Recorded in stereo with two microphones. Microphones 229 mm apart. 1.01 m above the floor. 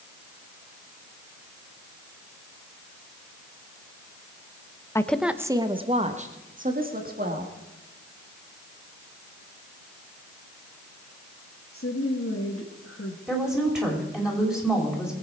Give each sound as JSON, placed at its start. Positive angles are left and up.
{"t": 5.0, "sound": "a woman speaking", "side_deg": 15, "distance_m": 0.7}
{"t": 11.7, "sound": "a woman speaking", "side_deg": 70, "distance_m": 1.8}
{"t": 13.3, "sound": "a woman speaking", "side_deg": -5, "distance_m": 4.0}